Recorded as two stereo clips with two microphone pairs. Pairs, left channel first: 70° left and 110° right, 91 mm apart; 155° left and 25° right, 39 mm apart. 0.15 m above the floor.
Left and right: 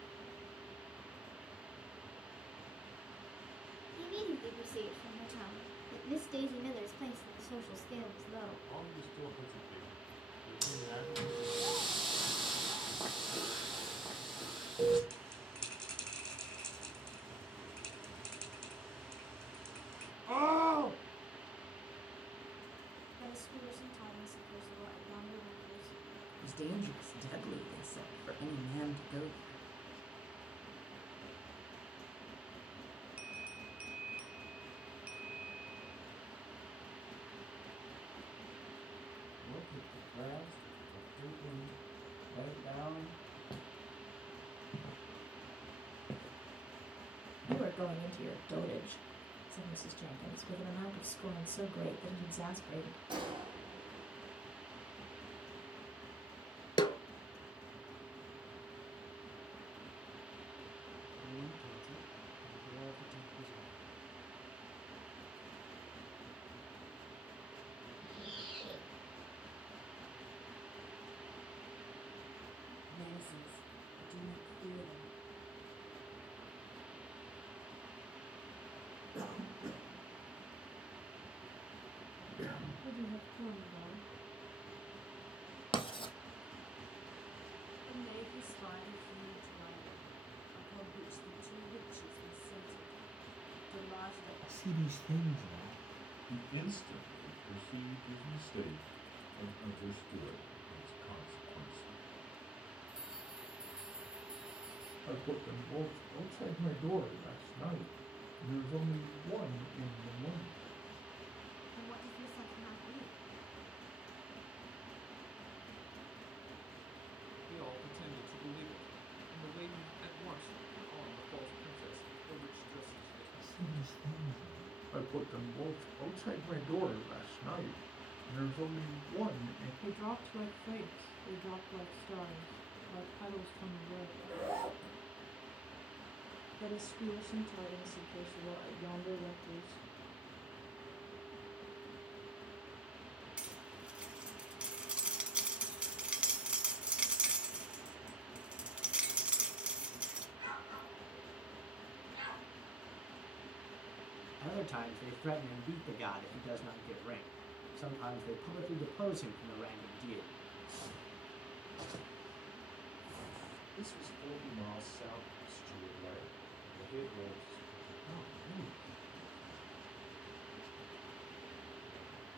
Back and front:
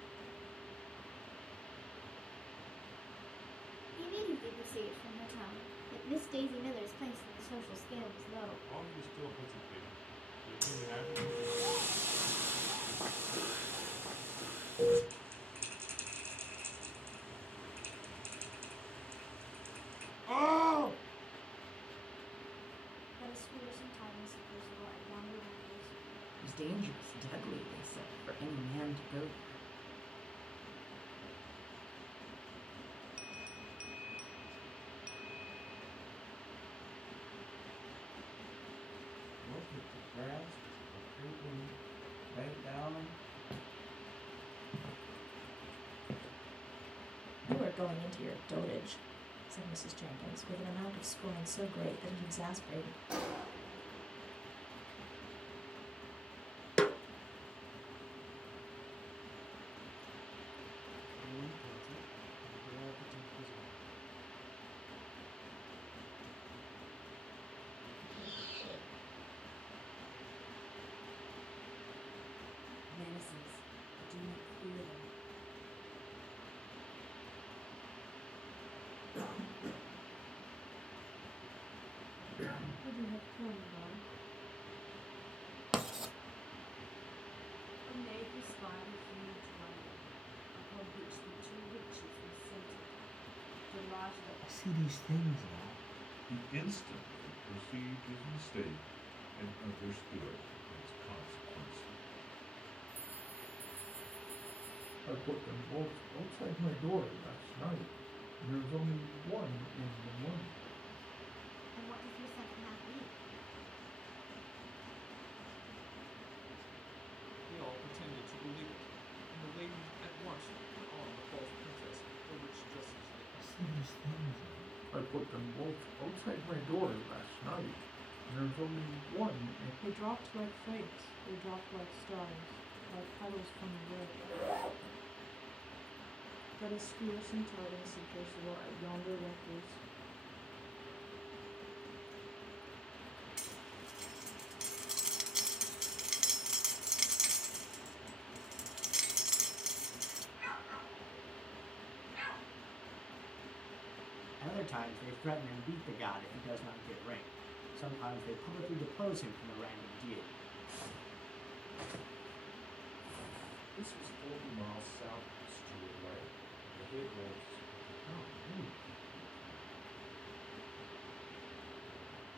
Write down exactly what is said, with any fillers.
He immediately perceived from her tone that Miss Daisy Miller's place in the social scale was low. Why are you still hesitating? Oh! But a Swedish intelligence proposal at longer ranges. It was dangerous, deadly, they said, for any man to go there. Look at the grass, the creeping right down. You are going into your dotage, said Missus Jenkins, with an amount of scorn so great that it exasperated. Menaces, I do not fear them. Would you have come, Mom? A naked spider flew to London, upon which the two witches were seated, delighted at... I see these things now. He instantly perceived his mistake and understood its consequences. I put them both outside my door last night. There was only one in the morning. And what does your second half mean? They all pretended to believe it, and the lady at once put on the false princess the rich dresses they had. See these things? I put them both outside my door last night, and there was only one in... They dropped like flakes. They dropped like stars, like petals from the rose. But his foolish intelligence and Percival at yonder recluse. Other times they threaten and beat the god if he does not get rain. Sometimes they publicly depose him from the rank of deity. This was forty miles south of Stuart Lake. The head was, oh, really?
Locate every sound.
4.0 s a woman speaking: 35° right, 2.5 m; by 8.6 s 150° left, 1.6 m
8.7 s a man speaking: 75° left, 3.5 m
10.6 s breathing: 20° right, 2.5 m
15.1 s a bell: 10° right, 3.5 m
20.3 s a scream: 110° right, 1.1 m
23.2 s a woman speaking: 170° left, 1.4 m
26.4 s a woman speaking: 15° left, 1.7 m
33.2 s a bell: 55° right, 0.8 m
39.4 s a man speaking: 75° left, 3.5 m
43.5 s footsteps: 35° left, 1.3 m; by 47.7 s 170° left, 1.3 m
47.5 s a woman speaking: 40° left, 1.4 m
53.1 s a gunshot: 85° right, 2.5 m
56.8 s a snare drum: 90° left, 0.5 m
61.2 s a man speaking: 40° right, 1.2 m
68.0 s a squeak: 10° right, 3 m
72.9 s a woman speaking: 75° left, 3.5 m
79.1 s a cough: 75° right, 2.5 m
82.8 s a woman speaking: 110° right, 1.6 m
85.7 s writing: 55° left, 1.0 m
87.9 s a woman speaking: 15° left, 2.0 m
94.4 s a man speaking: 95° right, 1.1 m
96.3 s a man speaking: 85° left, 3.5 m
102.9 s a bell: 30° right, 1.1 m
105.1 s a man speaking: 20° right, 2 m
111.8 s a woman speaking: 35° left, 1.2 m
117.5 s a man speaking: 70° right, 1.4 m
123.3 s a man speaking: 110° right, 2.5 m
124.9 s a man speaking: 10° right, 1.6 m
129.8 s a woman speaking: 30° left, 1.1 m
134.2 s a zipper: 55° right, 2 m
136.6 s a woman speaking: 85° left, 3 m
143.4 s cutlery clinking: 70° right, 0.6 m
150.4 s an explosion: 80° right, 2.5 m
154.4 s a man speaking: 175° left, 1.1 m
160.7 s footsteps: 70° right, 2 m; by 163.6 s 50° right, 0.7 m
163.8 s a man speaking: 10° right, 3.5 m
168.0 s a man speaking: 85° left, 2 m